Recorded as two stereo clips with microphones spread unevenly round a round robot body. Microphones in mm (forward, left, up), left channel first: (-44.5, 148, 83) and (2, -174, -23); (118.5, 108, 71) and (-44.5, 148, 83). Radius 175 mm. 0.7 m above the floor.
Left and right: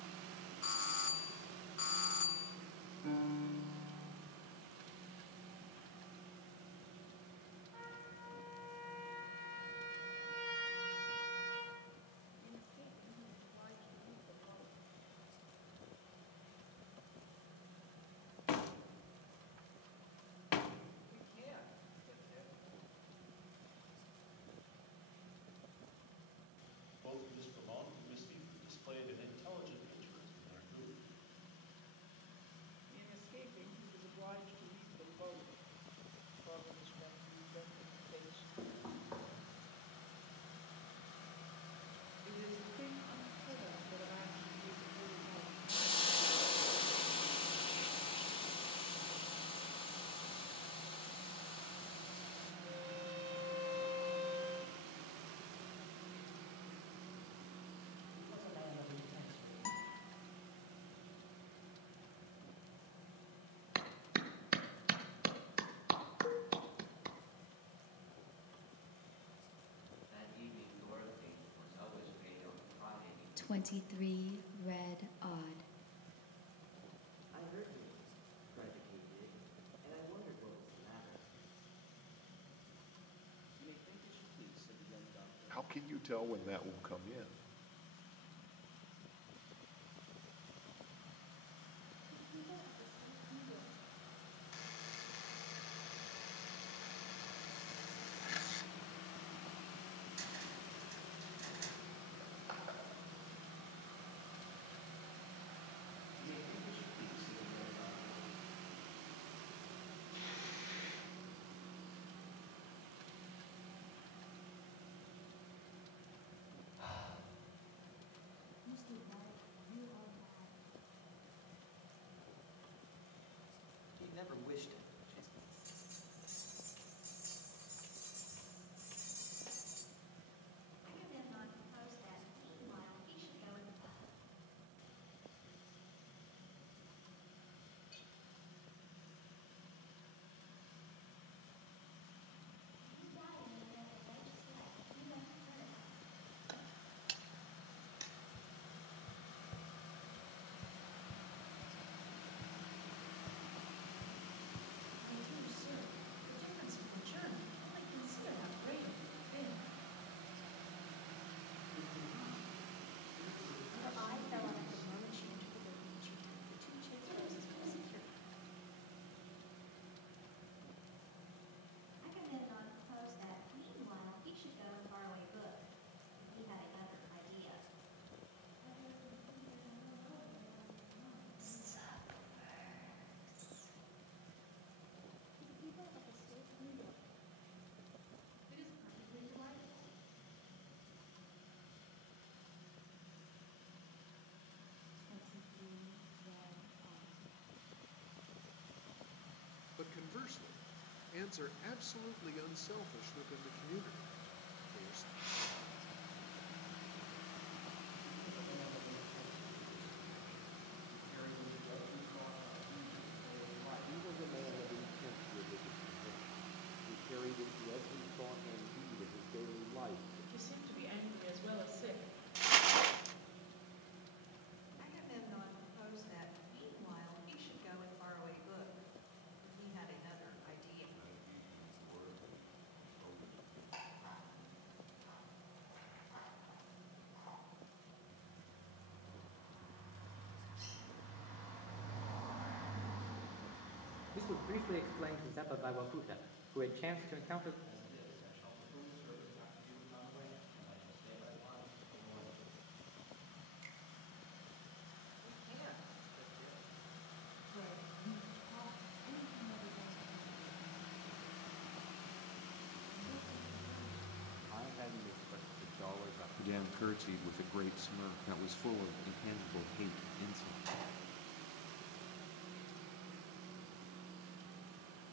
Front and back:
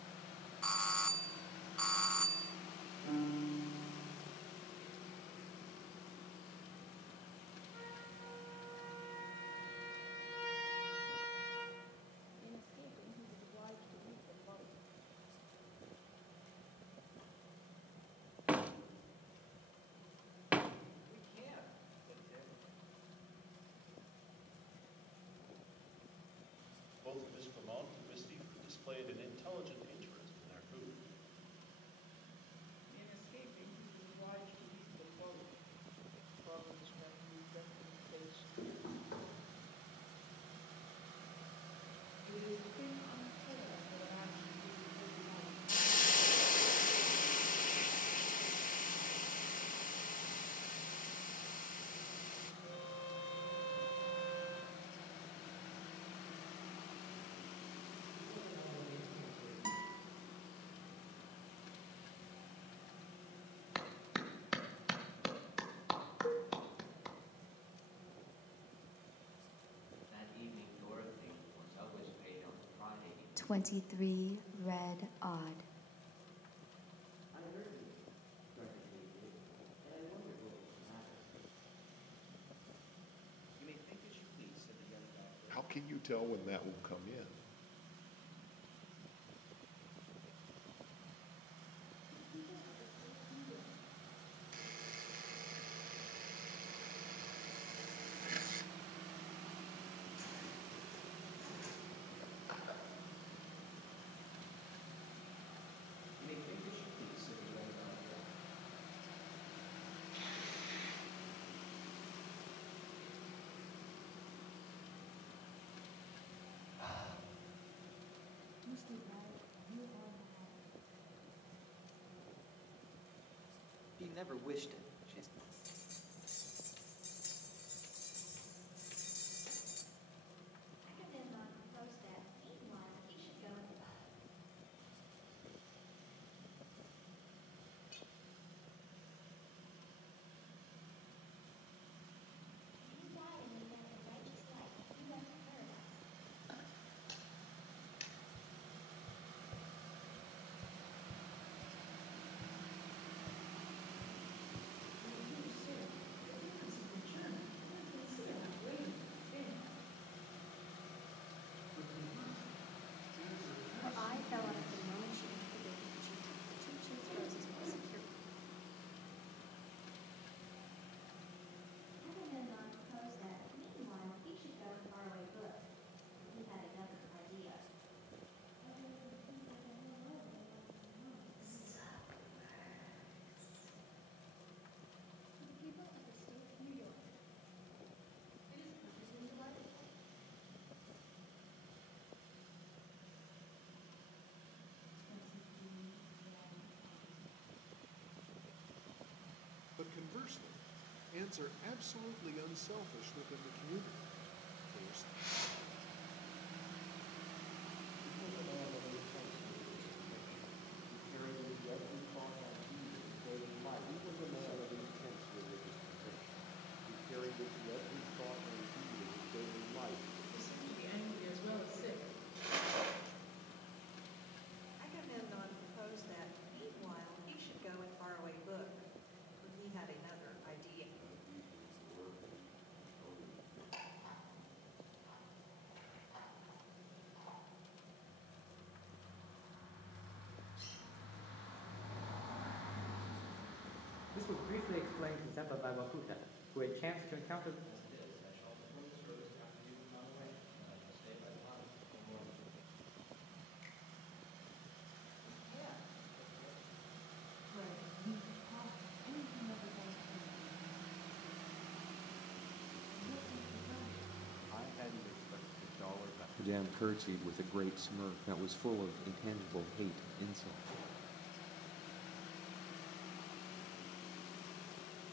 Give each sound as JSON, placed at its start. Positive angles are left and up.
{"t": 0.6, "sound": "a doorbell", "azimuth_deg": 50, "distance_m": 0.9}
{"t": 3.0, "sound": "a piano", "azimuth_deg": -40, "distance_m": 4.5}
{"t": 7.7, "sound": "a trumpet", "azimuth_deg": 0, "distance_m": 5.5}
{"t": 12.4, "sound": "a woman speaking", "azimuth_deg": 35, "distance_m": 1.0}
{"t": 18.5, "sound": "a door slam", "azimuth_deg": 80, "distance_m": 0.7}
{"t": 21.1, "sound": "a man speaking", "azimuth_deg": 25, "distance_m": 3.0}
{"t": 27.0, "sound": "a man speaking", "azimuth_deg": 80, "distance_m": 3.5}
{"t": 32.9, "sound": "a woman speaking", "azimuth_deg": -30, "distance_m": 1.4}
{"t": 36.5, "sound": "a woman speaking", "azimuth_deg": -175, "distance_m": 0.9}
{"t": 38.6, "sound": "knocking", "azimuth_deg": 5, "distance_m": 2.5}
{"t": 42.2, "sound": "a woman speaking", "azimuth_deg": -35, "distance_m": 1.8}
{"t": 45.7, "sound": "a hiss", "azimuth_deg": 15, "distance_m": 0.8}
{"t": 52.6, "sound": "a violin", "azimuth_deg": -15, "distance_m": 4.5}
{"t": 58.2, "sound": "a man speaking", "azimuth_deg": -65, "distance_m": 3.5}
{"t": 59.6, "sound": "a guitar", "azimuth_deg": 100, "distance_m": 1.8}
{"t": 63.8, "sound": "a clap", "azimuth_deg": -100, "distance_m": 0.7}
{"t": 66.2, "sound": "dishes clattering", "azimuth_deg": 25, "distance_m": 1.9}
{"t": 70.1, "sound": "a man speaking", "azimuth_deg": 30, "distance_m": 5.0}
{"t": 73.4, "sound": "a woman speaking", "azimuth_deg": 25, "distance_m": 0.6}
{"t": 77.3, "sound": "a man speaking", "azimuth_deg": -70, "distance_m": 1.8}
{"t": 83.6, "sound": "a man speaking", "azimuth_deg": 10, "distance_m": 1.7}
{"t": 85.5, "sound": "a man speaking", "azimuth_deg": -10, "distance_m": 0.7}
{"t": 92.1, "sound": "a woman speaking", "azimuth_deg": -75, "distance_m": 1.3}
{"t": 94.5, "sound": "a buzzer", "azimuth_deg": 120, "distance_m": 0.6}
{"t": 100.2, "sound": "a cupboard door", "azimuth_deg": -105, "distance_m": 2.0}
{"t": 102.2, "sound": "crushing", "azimuth_deg": -25, "distance_m": 3.0}
{"t": 106.2, "sound": "a man speaking", "azimuth_deg": 10, "distance_m": 5.5}
{"t": 110.1, "sound": "tearing paper", "azimuth_deg": 0, "distance_m": 7.0}
{"t": 116.8, "sound": "breathing", "azimuth_deg": 55, "distance_m": 2.5}
{"t": 118.7, "sound": "a woman speaking", "azimuth_deg": 120, "distance_m": 1.4}
{"t": 124.0, "sound": "a man speaking", "azimuth_deg": 75, "distance_m": 1.4}
{"t": 125.4, "sound": "a bell", "azimuth_deg": 0, "distance_m": 1.3}
{"t": 130.8, "sound": "a woman speaking", "azimuth_deg": -40, "distance_m": 6.5}
{"t": 133.8, "sound": "breathing", "azimuth_deg": 65, "distance_m": 4.0}
{"t": 137.9, "sound": "a clink", "azimuth_deg": 30, "distance_m": 1.5}
{"t": 142.8, "sound": "a woman speaking", "azimuth_deg": 35, "distance_m": 4.0}
{"t": 146.5, "sound": "footsteps", "azimuth_deg": -105, "distance_m": 1.0}
{"t": 148.3, "sound": "tapping", "azimuth_deg": 130, "distance_m": 0.8}
{"t": 154.9, "sound": "a woman speaking", "azimuth_deg": -70, "distance_m": 3.0}
{"t": 161.7, "sound": "a man speaking", "azimuth_deg": -30, "distance_m": 8.0}
{"t": 163.8, "sound": "a woman speaking", "azimuth_deg": 60, "distance_m": 2.5}
{"t": 167.0, "sound": "a whoosh", "azimuth_deg": 80, "distance_m": 2.5}
{"t": 172.0, "sound": "a woman speaking", "azimuth_deg": -100, "distance_m": 2.0}
{"t": 178.6, "sound": "a woman speaking", "azimuth_deg": 15, "distance_m": 8.0}
{"t": 181.4, "sound": "whispering", "azimuth_deg": -80, "distance_m": 4.5}
{"t": 185.4, "sound": "a woman speaking", "azimuth_deg": 10, "distance_m": 1.8}
{"t": 188.5, "sound": "a woman speaking", "azimuth_deg": -35, "distance_m": 5.5}
{"t": 195.0, "sound": "a woman speaking", "azimuth_deg": -30, "distance_m": 1.6}
{"t": 199.8, "sound": "a man speaking", "azimuth_deg": 170, "distance_m": 0.5}
{"t": 205.1, "sound": "a whoosh", "azimuth_deg": 10, "distance_m": 5.0}
{"t": 208.0, "sound": "a man speaking", "azimuth_deg": 45, "distance_m": 4.0}
{"t": 213.9, "sound": "a man speaking", "azimuth_deg": -85, "distance_m": 0.7}
{"t": 220.3, "sound": "a woman speaking", "azimuth_deg": -30, "distance_m": 2.0}
{"t": 222.3, "sound": "crumpling", "azimuth_deg": -120, "distance_m": 0.5}
{"t": 224.8, "sound": "a woman speaking", "azimuth_deg": 60, "distance_m": 3.5}
{"t": 230.9, "sound": "a man speaking", "azimuth_deg": -95, "distance_m": 2.5}
{"t": 233.7, "sound": "ticking", "azimuth_deg": 20, "distance_m": 7.5}
{"t": 238.1, "sound": "a bird", "azimuth_deg": -10, "distance_m": 3.5}
{"t": 244.1, "sound": "a man speaking", "azimuth_deg": -60, "distance_m": 1.0}
{"t": 247.6, "sound": "a man speaking", "azimuth_deg": 15, "distance_m": 6.5}
{"t": 253.6, "sound": "a finger snap", "azimuth_deg": -45, "distance_m": 1.4}
{"t": 255.2, "sound": "a man speaking", "azimuth_deg": -75, "distance_m": 1.6}
{"t": 257.5, "sound": "a woman speaking", "azimuth_deg": 105, "distance_m": 2.0}
{"t": 263.0, "sound": "a bird", "azimuth_deg": 0, "distance_m": 6.0}
{"t": 264.5, "sound": "a man speaking", "azimuth_deg": -70, "distance_m": 0.7}
{"t": 266.4, "sound": "a man speaking", "azimuth_deg": 115, "distance_m": 0.5}
{"t": 270.6, "sound": "a gunshot", "azimuth_deg": -90, "distance_m": 0.7}